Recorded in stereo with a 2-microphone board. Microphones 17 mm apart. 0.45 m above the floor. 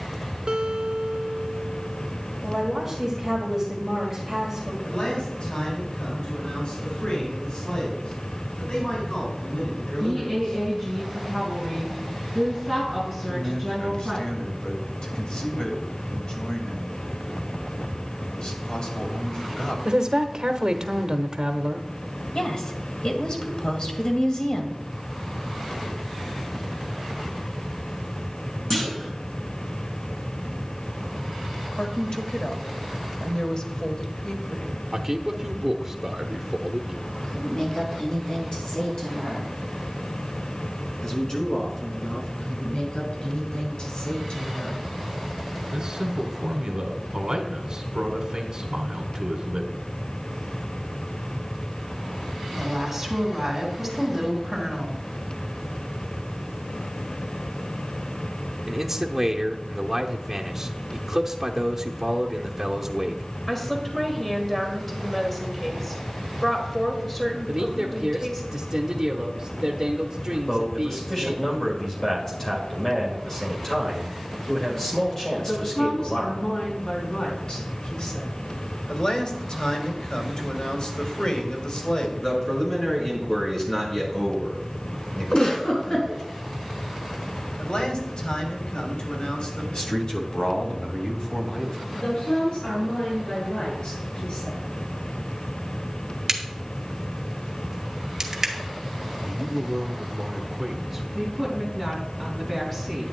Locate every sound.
0.5 s a guitar: 70° right (ahead or behind), 0.8 m
2.4 s a woman speaking: centre (ahead or behind), 2 m
4.8 s a man speaking: 65° left (ahead or behind), 3.5 m
10.0 s a woman speaking: 30° left (ahead or behind), 5.5 m
13.2 s a man speaking: 65° left (ahead or behind), 3 m
19.9 s a woman speaking: 45° right (ahead or behind), 1.0 m
22.4 s a woman speaking: 50° left (ahead or behind), 2.0 m
28.7 s a clunk: 30° left (ahead or behind), 6.5 m
31.7 s a woman speaking: 60° left (ahead or behind), 1.5 m
34.9 s a man speaking: 15° right (ahead or behind), 0.9 m
37.2 s a woman speaking: 65° left (ahead or behind), 5 m
41.0 s a man speaking: 50° left (ahead or behind), 4 m
42.4 s a woman speaking: 60° left (ahead or behind), 4.5 m
45.7 s a man speaking: 40° right (ahead or behind), 1.7 m
52.6 s a woman speaking: centre (ahead or behind), 3.5 m
58.7 s a man speaking: 15° right (ahead or behind), 1.0 m
63.5 s a woman speaking: 15° left (ahead or behind), 2 m
67.5 s a man speaking: 25° right (ahead or behind), 1.1 m
70.5 s a man speaking: 30° left (ahead or behind), 2.5 m
75.4 s a woman speaking: 70° left (ahead or behind), 4.5 m
78.9 s a man speaking: 55° left (ahead or behind), 2.5 m
82.2 s a man speaking: 35° left (ahead or behind), 5 m
85.3 s a giggle: 60° left (ahead or behind), 3.5 m
87.6 s a man speaking: 65° left (ahead or behind), 3 m
89.7 s a man speaking: 55° left (ahead or behind), 3.5 m
91.9 s a woman speaking: 80° left, 6.5 m
96.3 s a crack: 15° right (ahead or behind), 2 m
99.2 s a man speaking: 10° right (ahead or behind), 1.3 m
101.2 s a woman speaking: 20° left (ahead or behind), 4 m